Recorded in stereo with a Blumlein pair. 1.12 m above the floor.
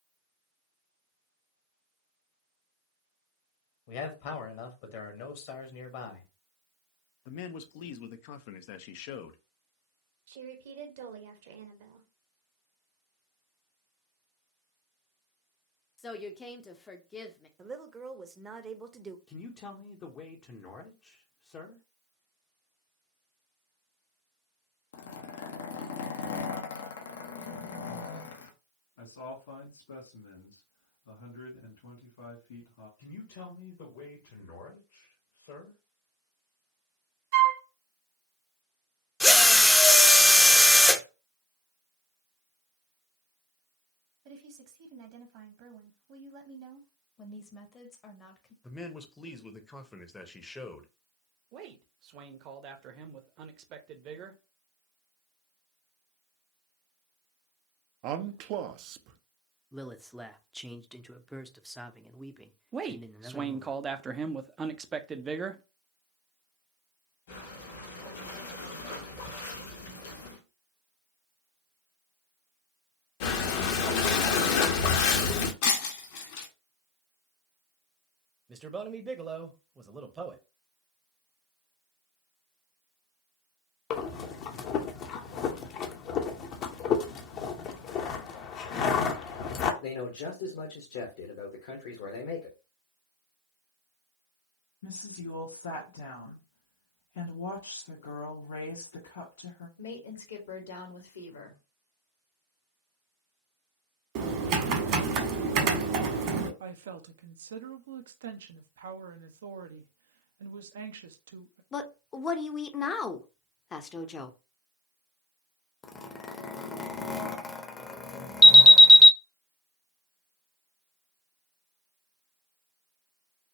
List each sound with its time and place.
3.9 s a man speaking: 50° left, 1.4 m
7.2 s a man speaking: 50° left, 0.6 m
10.3 s a woman speaking: 55° right, 1.3 m
16.0 s a woman speaking: 20° left, 0.8 m
17.6 s a woman speaking: 20° right, 0.9 m
19.3 s a man speaking: 30° left, 0.9 m
24.9 s a zipper: 60° left, 0.9 m
29.0 s a man speaking: 60° left, 2.5 m
33.0 s a man speaking: 55° left, 1.4 m
37.3 s a flute: 50° right, 1.6 m
39.2 s a drill: 10° left, 0.8 m
44.2 s a woman speaking: 50° right, 1.4 m
47.2 s a woman speaking: 25° left, 1.1 m
48.6 s a man speaking: 15° left, 1.0 m
51.5 s a man speaking: 40° right, 1.0 m
58.0 s a man speaking: 40° right, 0.7 m
59.7 s a man speaking: straight ahead, 0.7 m
62.7 s a man speaking: 20° right, 0.6 m
67.3 s breathing: 60° left, 1.9 m
73.2 s breathing: 50° left, 1.1 m
75.6 s breaking glass: 50° left, 1.6 m
78.5 s a man speaking: 15° right, 1.0 m
83.9 s breathing: 35° left, 0.9 m
89.8 s a man speaking: 55° left, 1.3 m
94.8 s a woman speaking: 60° left, 2 m
99.8 s a woman speaking: 65° left, 1.8 m
104.2 s typing on a keyboard: 45° right, 1.4 m
106.6 s a woman speaking: 60° right, 0.8 m
111.7 s a woman speaking: 25° left, 0.9 m
115.8 s a zipper: 25° left, 1.0 m
118.4 s an alarm: 5° left, 0.5 m